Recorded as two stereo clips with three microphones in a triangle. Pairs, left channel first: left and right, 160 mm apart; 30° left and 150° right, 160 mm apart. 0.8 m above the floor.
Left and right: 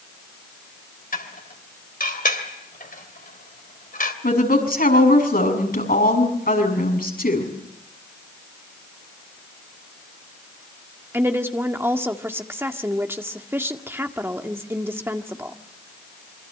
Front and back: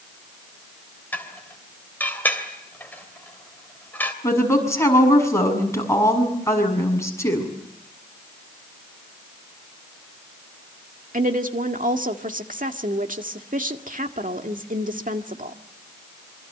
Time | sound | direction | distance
1.1 | dishes clattering | 105° left | 3 m
4.2 | a woman speaking | 100° left | 6.5 m
11.1 | a woman speaking | 165° right | 1.8 m